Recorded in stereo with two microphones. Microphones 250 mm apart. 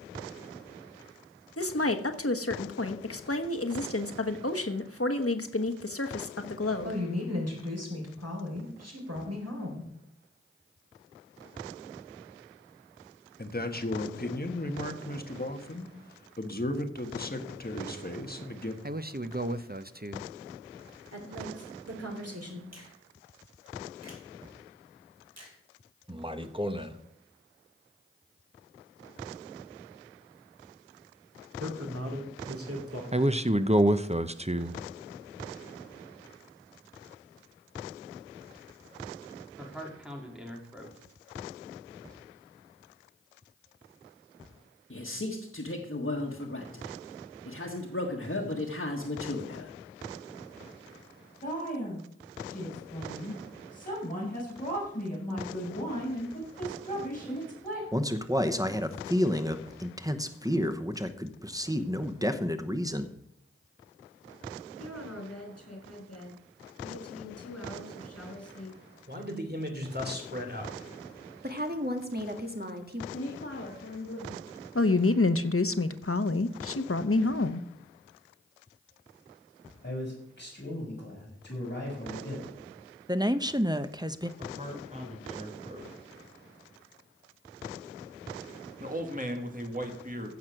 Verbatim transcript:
This might, up to a certain point, explain the existence of an ocean forty leagues beneath the surface of the globe. Oh, you needn't introduce me to Polly. She brought me home. And that's your opinion, remarked Mister Boffin, observant of the secretary's face, and again... I wish you would go with those two. At length, the conversation. Maricona. I wish you would go with those two. Her heart pounded in her throat. He has ceased to take the world for granted. It hasn't broken her, but it has matured her. Brian, she exclaimed, someone has robbed me of my good wine and put this rubbish in its place. Once or twice I had a feeling of intense fear for which I could perceive no definite reason. Here on our bed, Trinket bed, we obtained two hours of shallow sleep. Why did the image thus spread out? But having once made up his mind, he... A new flower turned blue. Oh, you needn't introduce me to Polly. She brought me home. I was extremely glad to arrive when I did. The name Chinook has been... A heart pounded in her throat. An old man with a white beard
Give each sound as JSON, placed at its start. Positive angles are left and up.
{"t": 1.6, "sound": "a woman speaking", "side_deg": 65, "distance_m": 1.2}
{"t": 6.8, "sound": "a woman speaking", "side_deg": -80, "distance_m": 4.0}
{"t": 13.4, "sound": "a man speaking", "side_deg": 40, "distance_m": 1.4}
{"t": 18.8, "sound": "a man speaking", "side_deg": -40, "distance_m": 0.6}
{"t": 21.1, "sound": "a woman speaking", "side_deg": -75, "distance_m": 3.0}
{"t": 22.7, "sound": "a finger snap", "side_deg": -85, "distance_m": 3.5}
{"t": 26.1, "sound": "a man speaking", "side_deg": -20, "distance_m": 1.0}
{"t": 31.6, "sound": "a man speaking", "side_deg": -65, "distance_m": 2.5}
{"t": 33.1, "sound": "a man speaking", "side_deg": -25, "distance_m": 0.6}
{"t": 39.6, "sound": "a man speaking", "side_deg": -5, "distance_m": 2.5}
{"t": 44.9, "sound": "a man speaking", "side_deg": 60, "distance_m": 1.5}
{"t": 51.4, "sound": "a woman speaking", "side_deg": 35, "distance_m": 7.0}
{"t": 57.9, "sound": "a man speaking", "side_deg": -15, "distance_m": 0.9}
{"t": 64.8, "sound": "a woman speaking", "side_deg": 75, "distance_m": 4.5}
{"t": 69.1, "sound": "a man speaking", "side_deg": -40, "distance_m": 3.0}
{"t": 71.4, "sound": "a woman speaking", "side_deg": -40, "distance_m": 1.7}
{"t": 73.1, "sound": "a woman speaking", "side_deg": 50, "distance_m": 2.5}
{"t": 74.8, "sound": "a woman speaking", "side_deg": 60, "distance_m": 0.8}
{"t": 79.8, "sound": "a man speaking", "side_deg": 45, "distance_m": 6.5}
{"t": 83.1, "sound": "a woman speaking", "side_deg": -15, "distance_m": 0.6}
{"t": 84.4, "sound": "a man speaking", "side_deg": -25, "distance_m": 3.0}
{"t": 88.8, "sound": "a man speaking", "side_deg": -35, "distance_m": 1.8}